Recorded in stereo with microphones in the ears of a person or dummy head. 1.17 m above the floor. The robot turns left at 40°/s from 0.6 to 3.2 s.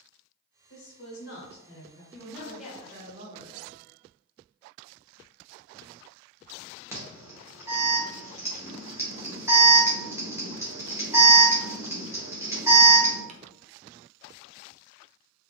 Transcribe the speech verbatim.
This was not an aircraft. You will never get that lover.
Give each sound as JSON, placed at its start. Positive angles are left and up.
{"t": 0.7, "sound": "a woman speaking", "azimuth_deg": 115, "distance_m": 1.3}
{"t": 2.1, "sound": "a woman speaking", "azimuth_deg": 15, "distance_m": 1.1}
{"t": 6.9, "sound": "an alarm", "side_deg": -15, "distance_m": 0.9}
{"t": 13.3, "sound": "crumpling", "side_deg": -35, "distance_m": 0.5}